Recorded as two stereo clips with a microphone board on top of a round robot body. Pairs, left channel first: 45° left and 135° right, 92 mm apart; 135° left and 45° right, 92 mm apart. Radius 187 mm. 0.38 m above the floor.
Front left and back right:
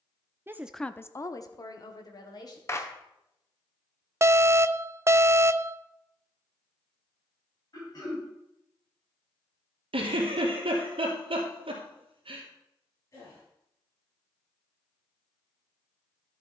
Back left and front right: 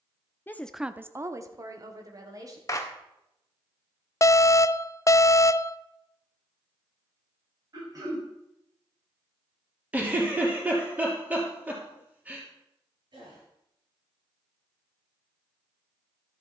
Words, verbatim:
Missus Crump is always poring over the revelation.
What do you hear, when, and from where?
0.5 s a woman speaking: 175° right, 0.9 m; by 2.6 s 5° left, 3 m
2.7 s a clap: 95° left, 1.6 m
4.2 s an alarm: 175° left, 0.5 m
7.7 s throat clearing: straight ahead, 4.5 m
9.9 s a giggle: 120° right, 2.5 m
13.1 s a gasp: 10° right, 7 m